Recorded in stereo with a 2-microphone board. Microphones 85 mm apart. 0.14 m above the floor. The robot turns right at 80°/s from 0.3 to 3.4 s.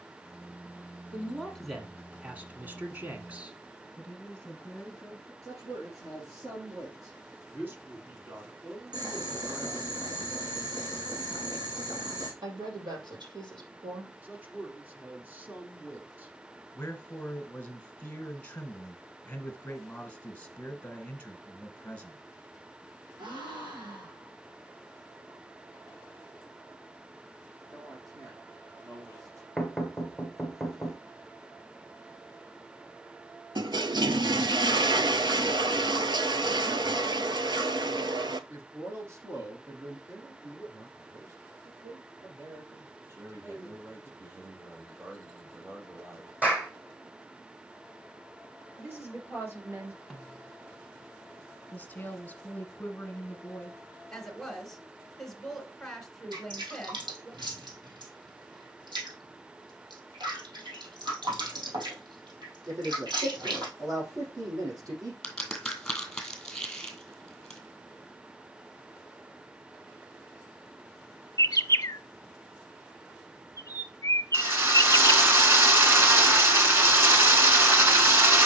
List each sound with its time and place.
1.1 s a man speaking: 20° left (ahead or behind), 1.3 m; by 3.6 s 20° right (ahead or behind), 1.3 m
4.0 s a woman speaking: 15° left (ahead or behind), 1.2 m
5.4 s a man speaking: 45° right (ahead or behind), 2.5 m
7.5 s a man speaking: 25° right (ahead or behind), 1.5 m
8.9 s boiling: 60° right (ahead or behind), 4 m
12.4 s a woman speaking: 70° right (ahead or behind), 4.5 m
14.2 s a man speaking: 20° right (ahead or behind), 1.5 m
16.8 s a man speaking: 20° left (ahead or behind), 1.2 m
23.2 s a gasp: 80° right, 2.5 m
27.7 s a man speaking: 45° right (ahead or behind), 5 m
29.6 s knocking: centre (ahead or behind), 1.6 m
33.5 s a toilet flushing: 70° right (ahead or behind), 0.5 m
38.5 s a man speaking: 35° right (ahead or behind), 1.5 m
40.1 s a man speaking: 35° right (ahead or behind), 3.5 m
43.1 s a man speaking: 30° right (ahead or behind), 5 m
46.4 s a clap: 20° right (ahead or behind), 4.5 m
48.8 s a woman speaking: 25° right (ahead or behind), 3 m
50.1 s a snare drum: 5° right (ahead or behind), 1.1 m
51.7 s a woman speaking: 25° left (ahead or behind), 1.3 m
54.1 s a woman speaking: 5° left (ahead or behind), 1.9 m
56.3 s dripping: 65° right (ahead or behind), 2.5 m
62.7 s a man speaking: 45° right (ahead or behind), 4.5 m
65.2 s a crack: 5° left (ahead or behind), 1.8 m
71.4 s a bird: 45° left (ahead or behind), 0.5 m
74.3 s a drill: 30° right (ahead or behind), 1.7 m